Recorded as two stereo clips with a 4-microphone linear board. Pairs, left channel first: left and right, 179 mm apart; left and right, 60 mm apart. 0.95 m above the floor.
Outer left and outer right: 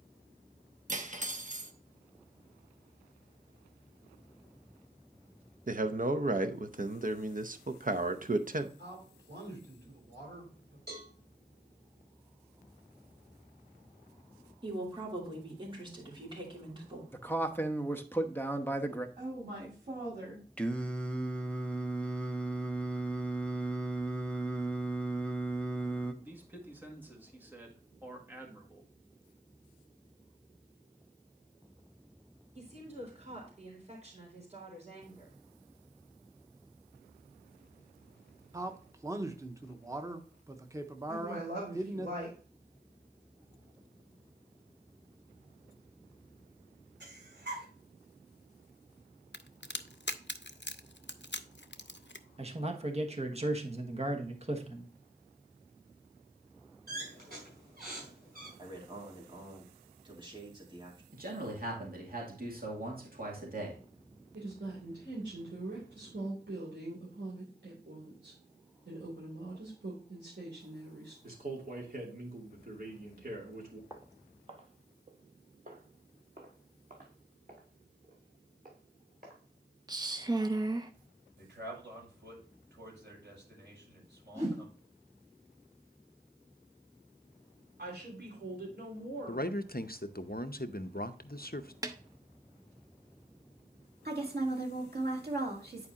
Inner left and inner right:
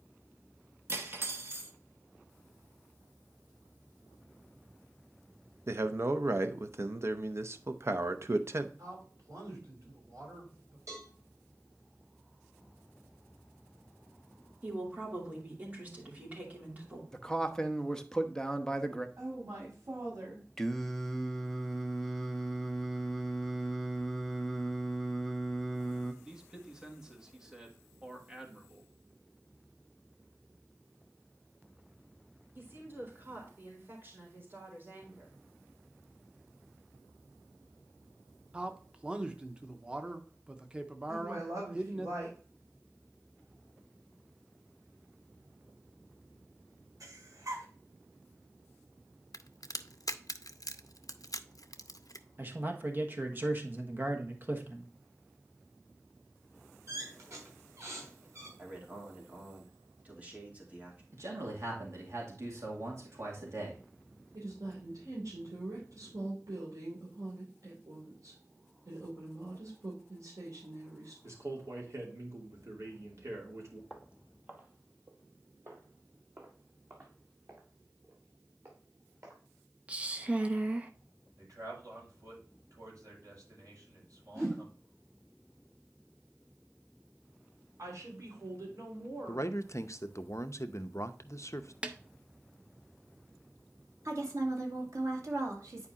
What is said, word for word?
They have no right within their municipal power to attempt. How plunged into the water? He will probably be interested if you take him into the... The coffin was put down by the grave. Oh, my father. Do... These pithy sentences, he said, are admirable. He seemed to have caught the infection of his daughter's anger. How plunged into the water with a capybara, oh, I love didn't it? Like... I shall not forget your exertions in the garden at Clifton. I read on and on till the shades of the afternoon. It generally happened that he had to do so once or twice a day. It is my intention to erect a small building upon it at once, and open a modest book and stationery. His cold white head mingled with the radiant hair, which will... Cheddar. They traveled on foot towards their destination in small company. I should behold it no more. The writer thinks that the worms had been brought to the surface. I guess my mother won't go after all. She's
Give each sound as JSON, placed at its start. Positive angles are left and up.
{"t": 0.9, "sound": "cutlery clinking", "side_deg": -45, "distance_m": 0.9}
{"t": 5.7, "sound": "a man speaking", "side_deg": -50, "distance_m": 0.7}
{"t": 8.8, "sound": "a man speaking", "side_deg": -80, "distance_m": 5.0}
{"t": 10.9, "sound": "a cowbell", "side_deg": -70, "distance_m": 5.0}
{"t": 14.6, "sound": "a woman speaking", "side_deg": -25, "distance_m": 3.0}
{"t": 17.1, "sound": "a man speaking", "side_deg": 10, "distance_m": 0.8}
{"t": 19.2, "sound": "a woman speaking", "side_deg": -60, "distance_m": 5.0}
{"t": 20.6, "sound": "singing", "side_deg": 5, "distance_m": 0.7}
{"t": 26.2, "sound": "a man speaking", "side_deg": -10, "distance_m": 1.7}
{"t": 32.5, "sound": "a woman speaking", "side_deg": -40, "distance_m": 3.5}
{"t": 38.5, "sound": "a man speaking", "side_deg": -15, "distance_m": 0.9}
{"t": 41.1, "sound": "a woman speaking", "side_deg": -75, "distance_m": 2.5}
{"t": 47.0, "sound": "breathing", "side_deg": -75, "distance_m": 2.5}
{"t": 49.3, "sound": "a crack", "side_deg": 85, "distance_m": 0.5}
{"t": 52.4, "sound": "a man speaking", "side_deg": -35, "distance_m": 1.3}
{"t": 56.9, "sound": "a squeak", "side_deg": -55, "distance_m": 5.0}
{"t": 58.6, "sound": "a man speaking", "side_deg": -25, "distance_m": 2.5}
{"t": 61.1, "sound": "a man speaking", "side_deg": -55, "distance_m": 2.5}
{"t": 64.3, "sound": "a woman speaking", "side_deg": -80, "distance_m": 3.0}
{"t": 71.2, "sound": "a man speaking", "side_deg": -60, "distance_m": 3.0}
{"t": 73.9, "sound": "footsteps", "side_deg": -10, "distance_m": 1.0}
{"t": 79.9, "sound": "a woman speaking", "side_deg": -20, "distance_m": 0.5}
{"t": 81.4, "sound": "a man speaking", "side_deg": -75, "distance_m": 5.5}
{"t": 84.3, "sound": "a whoosh", "side_deg": -45, "distance_m": 5.5}
{"t": 87.8, "sound": "a woman speaking", "side_deg": -70, "distance_m": 3.5}
{"t": 89.3, "sound": "a man speaking", "side_deg": 55, "distance_m": 0.6}
{"t": 91.8, "sound": "a snare drum", "side_deg": -20, "distance_m": 0.7}
{"t": 94.0, "sound": "a woman speaking", "side_deg": -65, "distance_m": 2.5}